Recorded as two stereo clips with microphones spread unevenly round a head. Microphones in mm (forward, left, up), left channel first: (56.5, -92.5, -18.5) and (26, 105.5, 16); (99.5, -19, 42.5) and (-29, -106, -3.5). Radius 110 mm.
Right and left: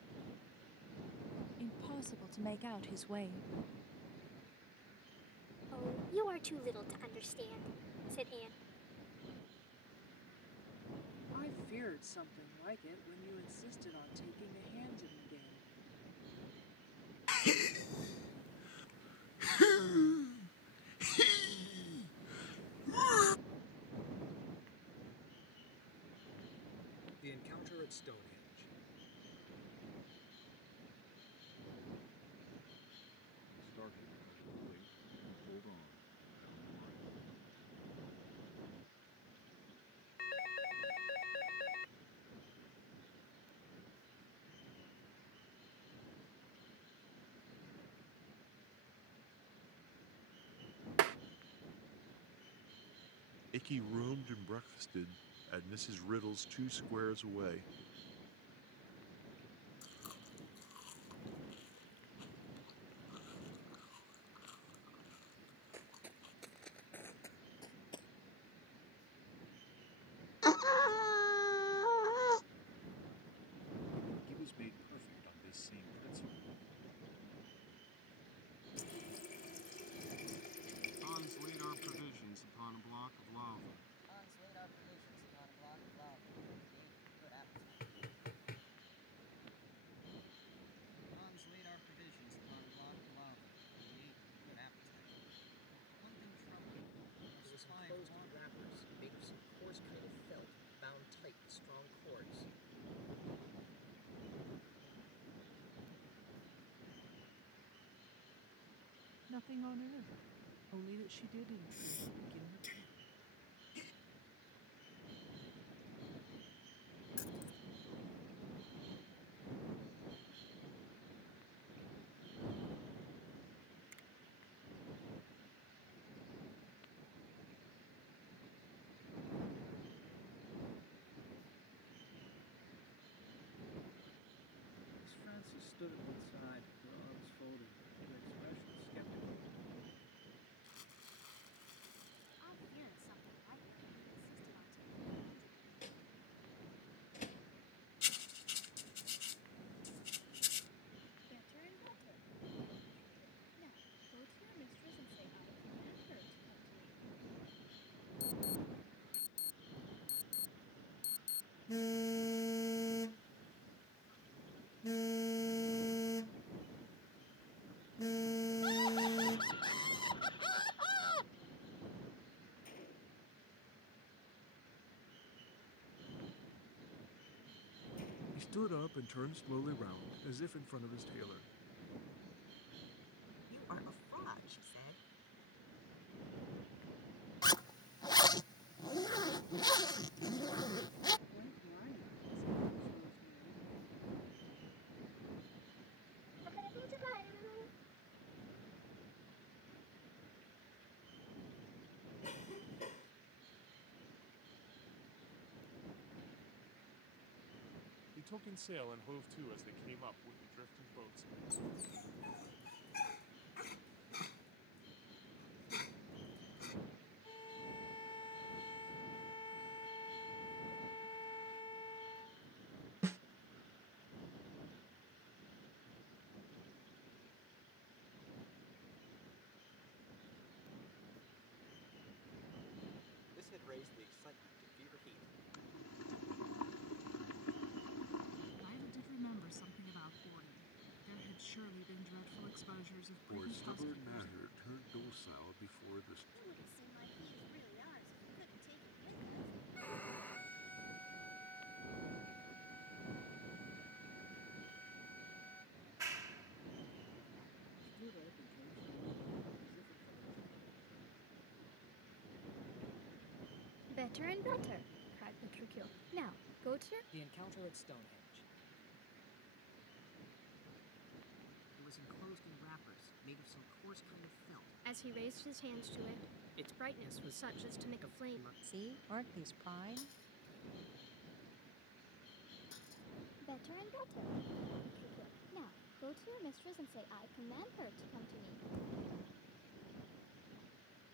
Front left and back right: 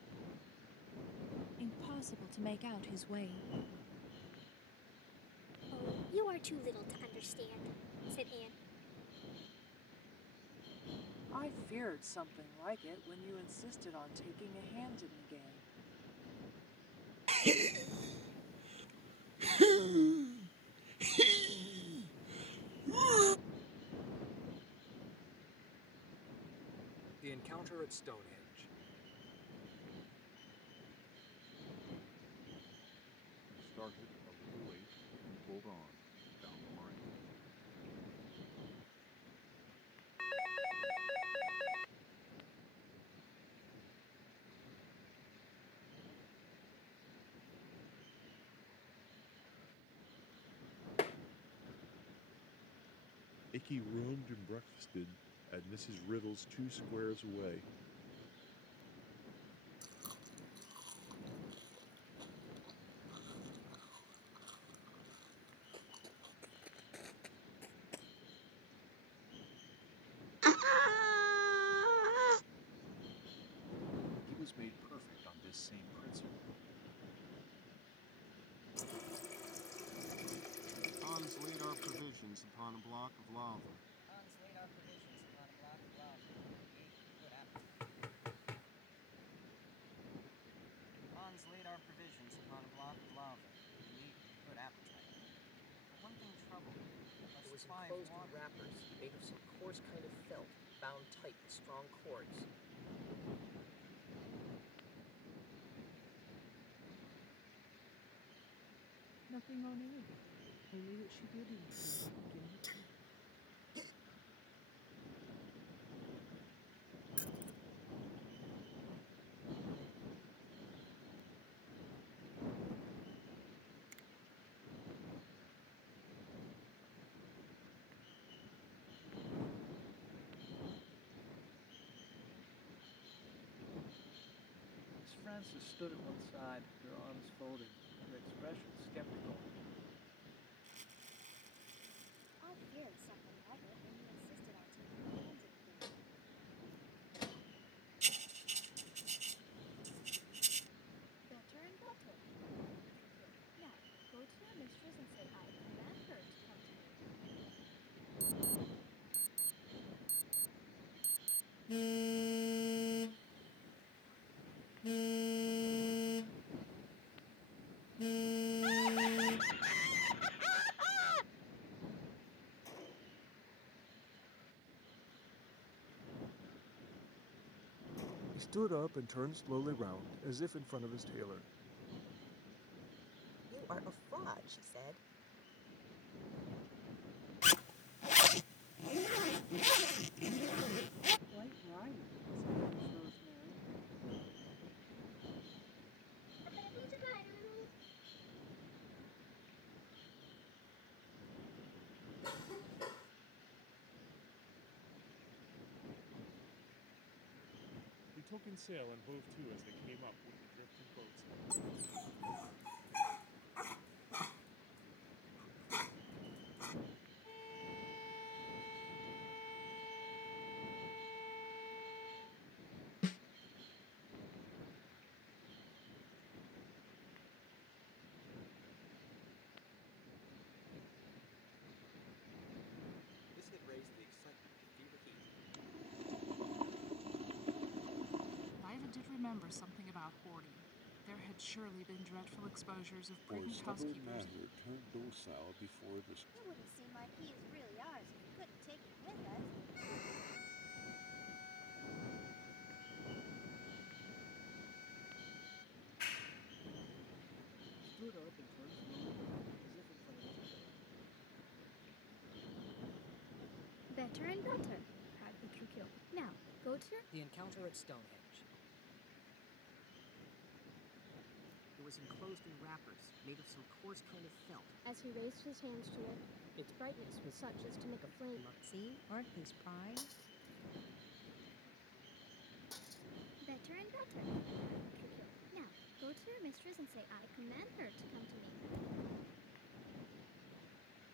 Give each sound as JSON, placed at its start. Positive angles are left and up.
{"t": 1.6, "sound": "a woman speaking", "azimuth_deg": -15}
{"t": 5.7, "sound": "a woman speaking", "azimuth_deg": 5}
{"t": 11.3, "sound": "a woman speaking", "azimuth_deg": -40}
{"t": 17.3, "sound": "a gasp", "azimuth_deg": -90}
{"t": 27.2, "sound": "a man speaking", "azimuth_deg": -45}
{"t": 33.5, "sound": "a man speaking", "azimuth_deg": -50}
{"t": 40.2, "sound": "a phone ringing", "azimuth_deg": -40}
{"t": 51.0, "sound": "tapping", "azimuth_deg": 95}
{"t": 53.5, "sound": "a man speaking", "azimuth_deg": 90}
{"t": 59.8, "sound": "chewing", "azimuth_deg": -80}
{"t": 65.7, "sound": "footsteps", "azimuth_deg": 145}
{"t": 70.4, "sound": "a scream", "azimuth_deg": -160}
{"t": 74.3, "sound": "a man speaking", "azimuth_deg": -35}
{"t": 78.8, "sound": "a running tap", "azimuth_deg": -30}
{"t": 81.0, "sound": "a man speaking", "azimuth_deg": -80}
{"t": 84.1, "sound": "a man speaking", "azimuth_deg": -10}
{"t": 87.5, "sound": "knocking", "azimuth_deg": -35}
{"t": 91.2, "sound": "a man speaking", "azimuth_deg": -40}
{"t": 97.4, "sound": "a man speaking", "azimuth_deg": -45}
{"t": 109.3, "sound": "a woman speaking", "azimuth_deg": 85}
{"t": 111.7, "sound": "breathing", "azimuth_deg": -30}
{"t": 113.8, "sound": "a gasp", "azimuth_deg": -80}
{"t": 117.2, "sound": "keys jangling", "azimuth_deg": -60}
{"t": 123.9, "sound": "a finger snap", "azimuth_deg": 175}
{"t": 135.0, "sound": "a man speaking", "azimuth_deg": -55}
{"t": 140.6, "sound": "crumpling", "azimuth_deg": -100}
{"t": 142.4, "sound": "a woman speaking", "azimuth_deg": -85}
{"t": 145.8, "sound": "a microwave", "azimuth_deg": -25}
{"t": 148.0, "sound": "writing", "azimuth_deg": -100}
{"t": 151.2, "sound": "a woman speaking", "azimuth_deg": -30}
{"t": 158.2, "sound": "an alarm", "azimuth_deg": -95}
{"t": 161.7, "sound": "a phone buzzing", "azimuth_deg": 0}
{"t": 168.6, "sound": "laughter", "azimuth_deg": -15}
{"t": 172.7, "sound": "a gunshot", "azimuth_deg": -35}
{"t": 178.3, "sound": "a man speaking", "azimuth_deg": -85}
{"t": 183.5, "sound": "a woman speaking", "azimuth_deg": -80}
{"t": 187.4, "sound": "a zipper", "azimuth_deg": -10}
{"t": 191.3, "sound": "a woman speaking", "azimuth_deg": -50}
{"t": 196.4, "sound": "singing", "azimuth_deg": 25}
{"t": 202.2, "sound": "a cough", "azimuth_deg": -25}
{"t": 208.2, "sound": "a man speaking", "azimuth_deg": 150}
{"t": 211.5, "sound": "a dog barking", "azimuth_deg": -40}
{"t": 217.2, "sound": "a violin", "azimuth_deg": -15}
{"t": 223.0, "sound": "a snare drum", "azimuth_deg": 25}
{"t": 233.4, "sound": "a man speaking", "azimuth_deg": 15}
{"t": 235.5, "sound": "boiling", "azimuth_deg": -95}
{"t": 238.6, "sound": "a woman speaking", "azimuth_deg": -55}
{"t": 243.3, "sound": "a man speaking", "azimuth_deg": -100}
{"t": 246.3, "sound": "a woman speaking", "azimuth_deg": -50}
{"t": 249.8, "sound": "a violin", "azimuth_deg": 0}
{"t": 255.8, "sound": "a clap", "azimuth_deg": 25}
{"t": 257.8, "sound": "a man speaking", "azimuth_deg": -35}
{"t": 263.9, "sound": "a woman speaking", "azimuth_deg": 65}
{"t": 267.1, "sound": "a man speaking", "azimuth_deg": -20}
{"t": 271.8, "sound": "a man speaking", "azimuth_deg": -75}
{"t": 274.9, "sound": "a woman speaking", "azimuth_deg": 145}
{"t": 278.6, "sound": "a woman speaking", "azimuth_deg": 50}
{"t": 280.0, "sound": "breaking glass", "azimuth_deg": -55}
{"t": 283.4, "sound": "a woman speaking", "azimuth_deg": -155}
{"t": 288.7, "sound": "tapping", "azimuth_deg": -115}